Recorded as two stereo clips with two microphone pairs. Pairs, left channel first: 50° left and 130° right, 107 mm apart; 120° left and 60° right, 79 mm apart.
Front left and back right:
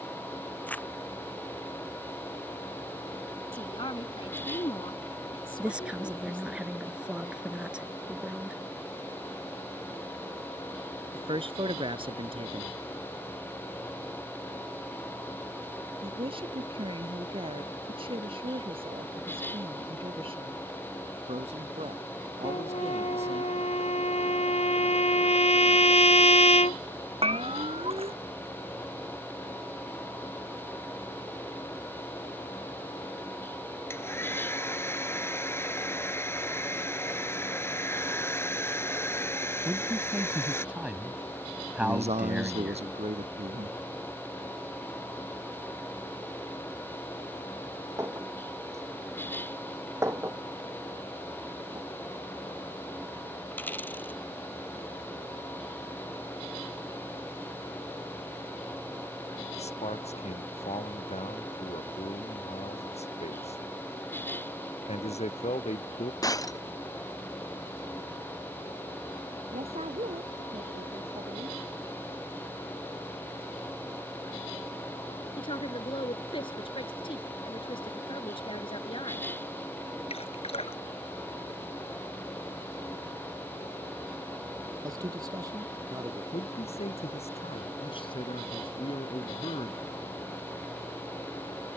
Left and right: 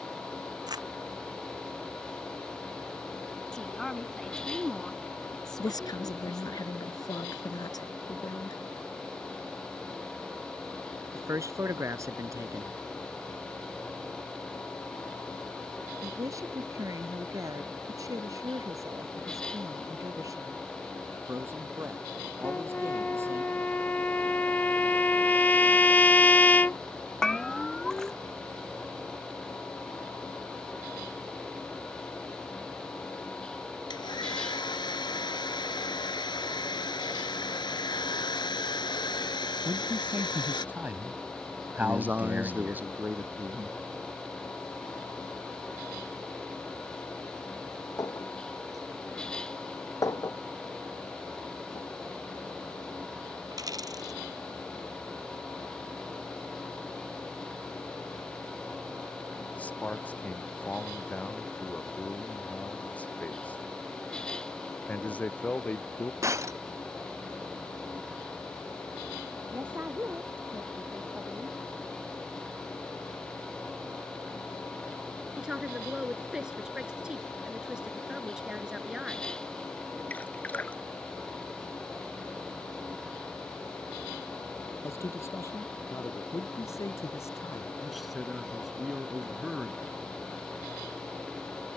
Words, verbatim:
This comes of them not having been flogged for that, he groaned. The first photographs had been taken. The wish of returning her regard, which she had assured herself of his calm and Derbyshire. Frozen breath, always gave the same. Would he say to his child, how dare you? In his eyes there was a great appeal. Sparks came falling down through a whirling wall of space, and as they fell they booped. Yes, I will, Nobody said suddenly. He taught him the blow with the fist which breaks the teeth, and the twist of the thumb which gouges out the eye. Husky discussion? Not a word. Would he say to his child? Consider his ear overheard.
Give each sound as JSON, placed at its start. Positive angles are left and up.
{"t": 0.7, "sound": "crumpling", "azimuth_deg": -25}
{"t": 3.5, "sound": "a woman speaking", "azimuth_deg": 40}
{"t": 5.6, "sound": "a woman speaking", "azimuth_deg": 150}
{"t": 11.1, "sound": "a man speaking", "azimuth_deg": -105}
{"t": 16.0, "sound": "a woman speaking", "azimuth_deg": -100}
{"t": 21.1, "sound": "a man speaking", "azimuth_deg": -120}
{"t": 22.4, "sound": "a trumpet", "azimuth_deg": 55}
{"t": 27.2, "sound": "a bell", "azimuth_deg": -155}
{"t": 33.9, "sound": "a hair dryer", "azimuth_deg": 115}
{"t": 39.6, "sound": "a man speaking", "azimuth_deg": -70}
{"t": 41.8, "sound": "a man speaking", "azimuth_deg": -125}
{"t": 48.0, "sound": "a clink", "azimuth_deg": 165}
{"t": 53.5, "sound": "a dropped coin", "azimuth_deg": -25}
{"t": 59.5, "sound": "a man speaking", "azimuth_deg": 50}
{"t": 66.2, "sound": "breaking glass", "azimuth_deg": -5}
{"t": 69.5, "sound": "a woman speaking", "azimuth_deg": -125}
{"t": 75.4, "sound": "a woman speaking", "azimuth_deg": 20}
{"t": 80.1, "sound": "dripping", "azimuth_deg": 50}
{"t": 84.8, "sound": "a man speaking", "azimuth_deg": 175}
{"t": 86.3, "sound": "a man speaking", "azimuth_deg": 70}
{"t": 87.8, "sound": "a man speaking", "azimuth_deg": 30}